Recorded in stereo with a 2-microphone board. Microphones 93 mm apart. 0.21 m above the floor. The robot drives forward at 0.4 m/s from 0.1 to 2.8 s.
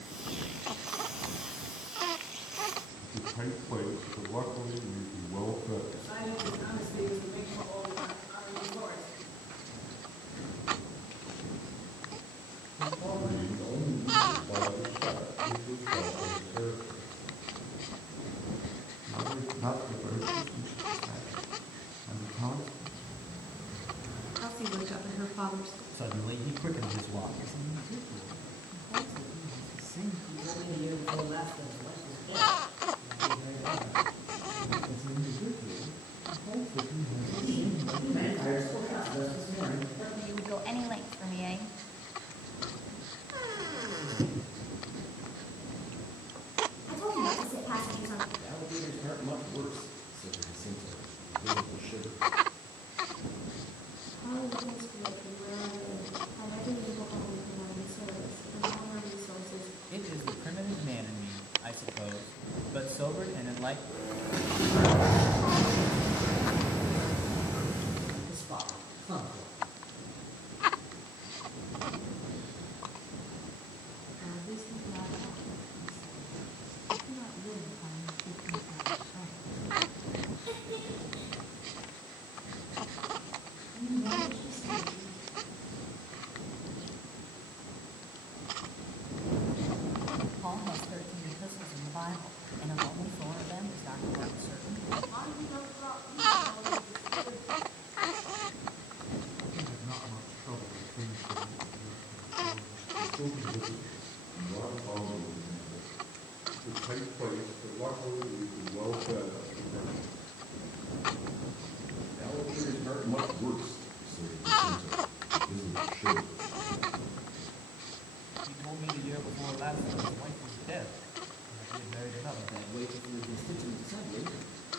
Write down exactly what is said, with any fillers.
to take place so luckily we can well fed. Deciding this honesty is to make sure all the honor the source. Poverty is only used by respect with yourself and character. Not the virtues which she said, and the cause. Elsie looked up at her father's. Suddenly he quickened his walk as an individual. The same many years before last as much as death. As an individual, he hopes that he has the same vampires for us this morning. You would go any length for me, eh? I told you not to sit passages on. The alligators aren't much worse, said Jacinta, visible sugar. All the things for you where I live, have every legal only providing service and all our resources. It is the primitive man in me, I suppose, but sobered and enlightened. His father, come forth. Now this is not happening. It's not good if I'm speaking about sorrow. You managed to say it. Paul has thirteen epistles in the Bible, and of only four of them is Doctor Martin certain. How do you know about me? We have not much trouble with finishing the spoken visitors and not following to take place, but luckily we can well fed after running. The alligators aren't much worse, said Jacinta, visible sugar. He told me the year before last that his wife was dead, and that he had married another. That waited for his constituent suddenly.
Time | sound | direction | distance
3.0 | a man speaking | 25° left (ahead or behind) | 1.3 m
5.9 | a man speaking | 45° left (ahead or behind) | 4 m
12.8 | a man speaking | 60° left (ahead or behind) | 5 m
19.1 | a man speaking | 40° right (ahead or behind) | 2.0 m
22.8 | an explosion | 50° left (ahead or behind) | 7 m
24.4 | a woman speaking | 10° right (ahead or behind) | 2 m
25.9 | a man speaking | 30° right (ahead or behind) | 1.1 m
27.4 | a man speaking | 35° right (ahead or behind) | 1.4 m
30.3 | a man speaking | 65° right (ahead or behind) | 3.5 m
34.9 | a man speaking | 70° right (ahead or behind) | 3.5 m
37.3 | a man speaking | 40° left (ahead or behind) | 5.5 m
40.2 | a woman speaking | 5° left (ahead or behind) | 1.0 m
43.3 | a squeak | 50° right (ahead or behind) | 0.8 m
46.9 | a woman speaking | 35° left (ahead or behind) | 3 m
48.3 | a man speaking | 10° left (ahead or behind) | 4.5 m
54.1 | a woman speaking | 55° left (ahead or behind) | 2.5 m
59.9 | a man speaking | 20° right (ahead or behind) | 1.1 m
63.9 | an explosion | 35° left (ahead or behind) | 8.5 m
68.3 | a man speaking | 60° right (ahead or behind) | 2.5 m
74.2 | a woman speaking | 30° left (ahead or behind) | 1.8 m
80.5 | a giggle | 55° right (ahead or behind) | 6 m
83.7 | a woman speaking | 5° left (ahead or behind) | 8 m
90.4 | a woman speaking | 20° right (ahead or behind) | 1.1 m
95.1 | a woman speaking | 50° left (ahead or behind) | 2.5 m
99.5 | a man speaking | 25° right (ahead or behind) | 1.8 m
103.0 | a man speaking | 40° left (ahead or behind) | 6 m
106.5 | a man speaking | 30° right (ahead or behind) | 3.5 m
112.1 | a man speaking | 15° right (ahead or behind) | 4.5 m
118.5 | a man speaking | 20° right (ahead or behind) | 1.3 m
122.4 | a man speaking | 40° left (ahead or behind) | 2.5 m